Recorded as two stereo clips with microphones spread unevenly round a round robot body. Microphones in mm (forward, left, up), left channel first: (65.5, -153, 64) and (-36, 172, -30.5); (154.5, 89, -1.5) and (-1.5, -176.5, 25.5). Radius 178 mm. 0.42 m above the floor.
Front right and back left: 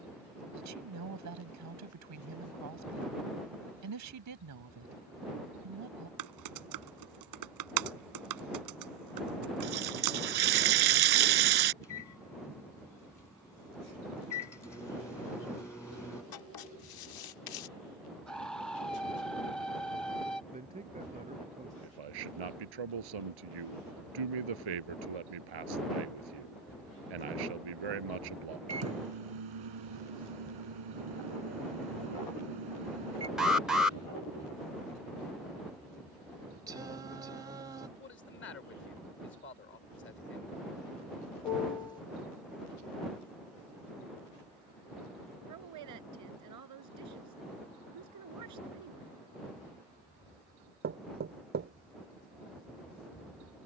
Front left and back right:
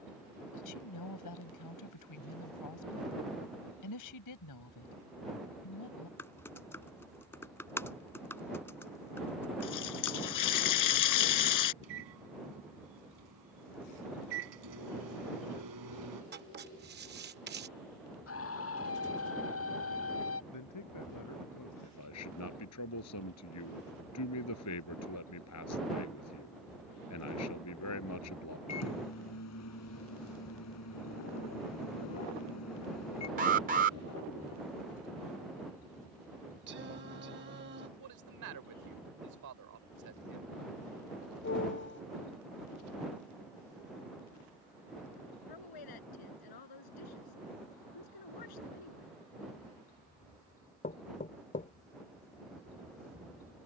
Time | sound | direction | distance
0.5 | a woman speaking | 80° left | ?
6.2 | typing on a keyboard | 145° left | ?
9.6 | a running tap | 100° left | ?
11.8 | a microwave | 160° right | ?
16.3 | writing | 70° right | ?
18.3 | a scream | 15° left | ?
20.5 | a man speaking | 35° left | ?
21.8 | a man speaking | 110° left | ?
28.7 | a microwave | 105° left | ?
33.4 | an alarm | straight behind | ?
36.7 | singing | straight behind | ?
38.0 | a man speaking | 135° right | ?
41.4 | a piano | 10° left | ?
45.5 | a woman speaking | 70° left | ?
50.8 | knocking | 110° left | ?